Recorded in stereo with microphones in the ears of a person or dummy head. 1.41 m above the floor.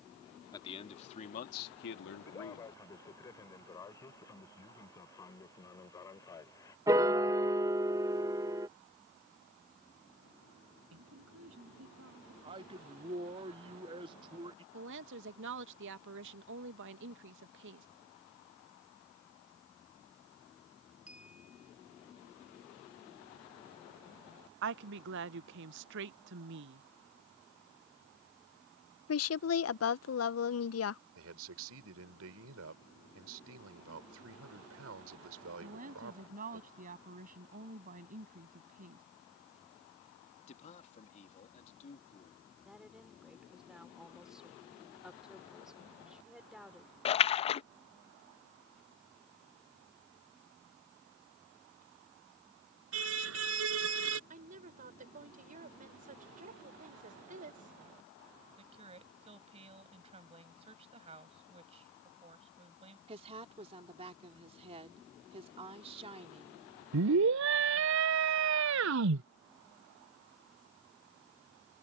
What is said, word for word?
At the end of three months, he had learned to read. I could roar you as tree. The Lancers acknowledged the apparition only by an increase of pace. I can be glad you came straight to me. Appreciably above the level of mediocrity. They had succeeded in digging it up and stealing about three hundred pounds of this valuable property. The Lancers acknowledged the apparition only by an increase of pace. Depart from evil and do good. That at any rate was now almost certain, up to a place where she had doubted. I never thought that going to Europe meant such dreadful things as this. The curate, still pale and trembling, searched the house, which, of course, was blamed. His hat was on the back of his head, his eyes shining. Yeah!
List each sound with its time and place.
0.5 s a man speaking: 25° left (ahead or behind); by 2.7 s 75° left (ahead or behind)
2.3 s a man speaking: 15° left (ahead or behind)
6.9 s a piano: 15° right (ahead or behind)
10.9 s a woman speaking: 75° right (ahead or behind)
12.4 s a man speaking: 25° right (ahead or behind)
14.7 s a woman speaking: 70° right (ahead or behind)
21.1 s a clink: 10° right (ahead or behind)
24.6 s a woman speaking: 65° right (ahead or behind)
29.1 s a woman speaking: 75° left (ahead or behind)
31.1 s a man speaking: 80° right
35.6 s a woman speaking: 45° right (ahead or behind)
40.5 s a man speaking: 50° left (ahead or behind)
42.6 s a woman speaking: 5° right (ahead or behind)
47.0 s a splash: 25° left (ahead or behind)
52.9 s a car horn: 75° right (ahead or behind)
54.3 s a woman speaking: 40° right (ahead or behind)
58.6 s a woman speaking: 30° right (ahead or behind)
63.1 s a woman speaking: 30° right (ahead or behind)
66.9 s a scream: 70° right (ahead or behind)